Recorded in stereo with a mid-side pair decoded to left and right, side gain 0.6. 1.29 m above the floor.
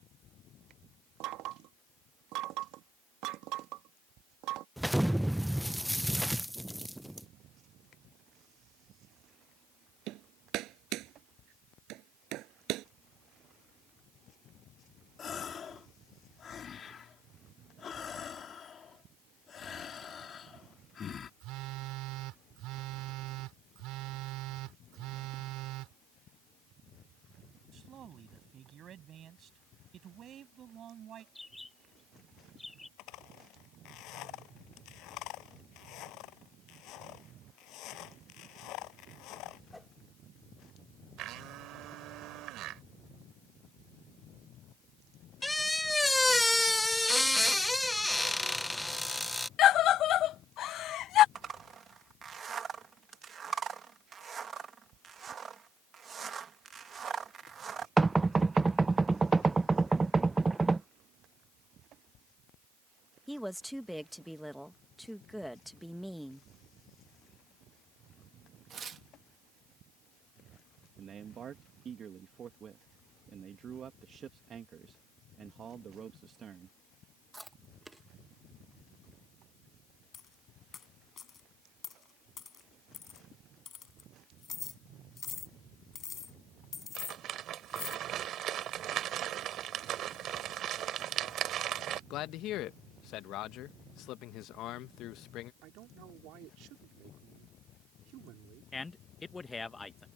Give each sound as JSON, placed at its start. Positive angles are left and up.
{"t": 1.2, "sound": "knocking", "azimuth_deg": -70}
{"t": 4.8, "sound": "an explosion", "azimuth_deg": -5}
{"t": 10.1, "sound": "hammering", "azimuth_deg": -65}
{"t": 15.2, "sound": "a gasp", "azimuth_deg": 40}
{"t": 21.4, "sound": "a phone buzzing", "azimuth_deg": -70}
{"t": 27.7, "sound": "a man speaking", "azimuth_deg": -45}
{"t": 31.4, "sound": "a bird", "azimuth_deg": 10}
{"t": 33.0, "sound": "a zipper", "azimuth_deg": 65}
{"t": 39.7, "sound": "a whoosh", "azimuth_deg": 10}
{"t": 41.2, "sound": "a blender", "azimuth_deg": -65}
{"t": 45.4, "sound": "a squeak", "azimuth_deg": 10}
{"t": 49.6, "sound": "a scream", "azimuth_deg": 55}
{"t": 51.4, "sound": "a zipper", "azimuth_deg": -35}
{"t": 58.0, "sound": "knocking", "azimuth_deg": -20}
{"t": 63.3, "sound": "a woman speaking", "azimuth_deg": 0}
{"t": 68.7, "sound": "tearing paper", "azimuth_deg": -35}
{"t": 71.0, "sound": "a man speaking", "azimuth_deg": -40}
{"t": 77.3, "sound": "chewing", "azimuth_deg": -5}
{"t": 80.1, "sound": "a dropped coin", "azimuth_deg": 40}
{"t": 87.0, "sound": "a rattle", "azimuth_deg": -55}
{"t": 92.1, "sound": "a man speaking", "azimuth_deg": 65}
{"t": 95.6, "sound": "a man speaking", "azimuth_deg": -70}
{"t": 98.7, "sound": "a man speaking", "azimuth_deg": 20}